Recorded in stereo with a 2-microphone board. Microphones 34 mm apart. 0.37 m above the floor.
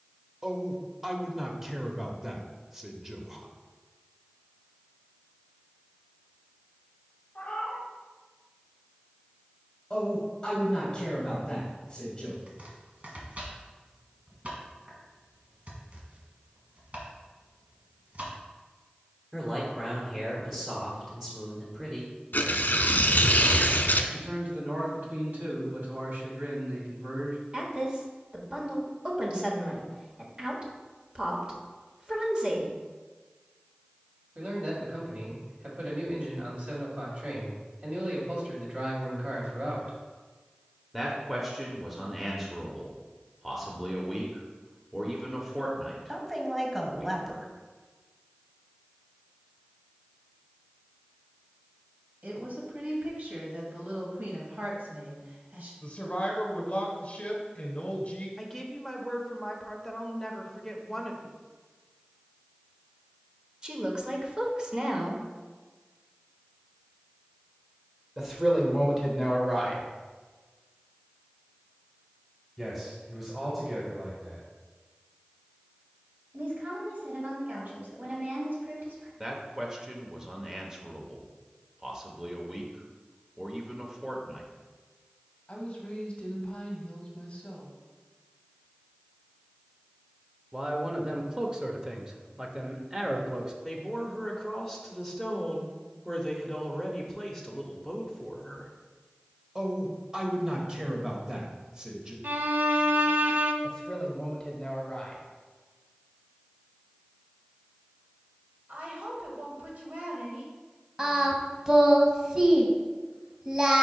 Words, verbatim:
"Oh, I would not care about that," said Johann. "Oh, I would not care about that," said Job. Her light brown hair was soft and smooth and pretty. We turned to the north between two, but to our chagrin they converged. At this, the bundle opened suddenly, and out popped Phronsie. We learned that the company had put a new engine on the seven o'clock train and newly upholstered the drive-room car throughout. That question was unanswerable. Possibly a week, or even a fortnight. Something like a leper. It was a pretty picture that the little Queen of Hearts made. As she... The survivor would lock the ship, and Noel G. I give you my word for my part that I'll never forget one of you. She looks like Fuchs now. The thrilling moment had now arrived. Yes, it was altogether like that. It is commonly said among the gauchos that when a man has proved his... That question was unanswerable. Possibly a week, or even a fortnight. I was raised in Pine Hills myself. Why, one of them cloak sort of things, like them Arab cloaks. They bore her across to the stone where they had already placed a little boat for her. "Oh, I would not care about that," said Job. The thrilling moment had now arrived. I hope it won't put you out any. Apple seed. La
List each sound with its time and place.
0.4 s a man speaking: 10° right (ahead or behind), 0.9 m
7.3 s a cat meowing: 35° left (ahead or behind), 1.4 m
9.9 s a man speaking: 25° left (ahead or behind), 1.8 m
12.5 s chopping: 50° right (ahead or behind), 1.4 m
19.3 s a man speaking: 5° right (ahead or behind), 1.2 m
22.3 s tearing paper: 60° left (ahead or behind), 0.6 m
24.1 s a man speaking: 55° right (ahead or behind), 2 m
27.5 s a woman speaking: 25° right (ahead or behind), 1.3 m
34.4 s a man speaking: 40° right (ahead or behind), 2.5 m
40.9 s a man speaking: centre (ahead or behind), 0.9 m
46.1 s a woman speaking: 10° right (ahead or behind), 1.8 m
52.2 s a woman speaking: 50° right (ahead or behind), 2 m
55.8 s a woman speaking: 40° left (ahead or behind), 1.1 m
58.4 s a woman speaking: 5° left (ahead or behind), 0.9 m
63.6 s a woman speaking: 25° right (ahead or behind), 1.0 m
68.2 s a man speaking: 10° right (ahead or behind), 1.1 m
72.6 s a man speaking: 5° right (ahead or behind), 1.5 m
76.3 s a woman speaking: 60° right (ahead or behind), 3 m
79.2 s a man speaking: 15° right (ahead or behind), 0.9 m
85.5 s a woman speaking: 30° left (ahead or behind), 1.9 m
90.5 s a man speaking: 20° right (ahead or behind), 0.8 m
93.6 s a woman speaking: centre (ahead or behind), 0.9 m
99.5 s a man speaking: 25° right (ahead or behind), 1.3 m
102.2 s a violin: 75° right (ahead or behind), 0.5 m
103.6 s a man speaking: 25° left (ahead or behind), 1.0 m
108.7 s a woman speaking: 50° right (ahead or behind), 2 m
111.0 s singing: 20° right (ahead or behind), 0.9 m